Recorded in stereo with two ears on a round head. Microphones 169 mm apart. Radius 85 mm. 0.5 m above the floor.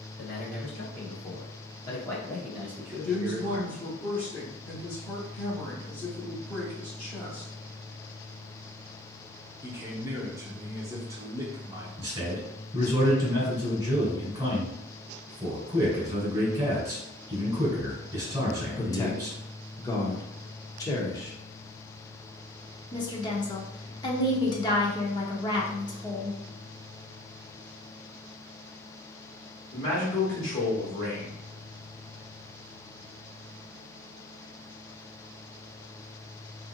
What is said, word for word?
The matter never struck me before, but I quite recognized the truth. Jim's lungs were bursting and his heart hammering as if it would break his chest. He came nearer to me as if to lick my... Instead, he resorted to methods of agility and cunning. For quick as other great cats, even quicker is Tarzan. Protect, guard, cherish. Mister Denzil, and leave me to die here like a rat in its hole. The magical control of rain.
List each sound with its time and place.
0.2 s a man speaking: 55° left (ahead or behind), 1.6 m; by 3.7 s 40° right (ahead or behind), 1.3 m
3.0 s a woman speaking: 10° left (ahead or behind), 1.7 m
9.6 s a man speaking: 15° right (ahead or behind), 1.0 m
12.0 s a man speaking: 15° right (ahead or behind), 1.7 m
18.8 s a man speaking: 20° left (ahead or behind), 0.7 m
22.9 s a woman speaking: 25° left (ahead or behind), 0.7 m
29.7 s a man speaking: 50° left (ahead or behind), 1.5 m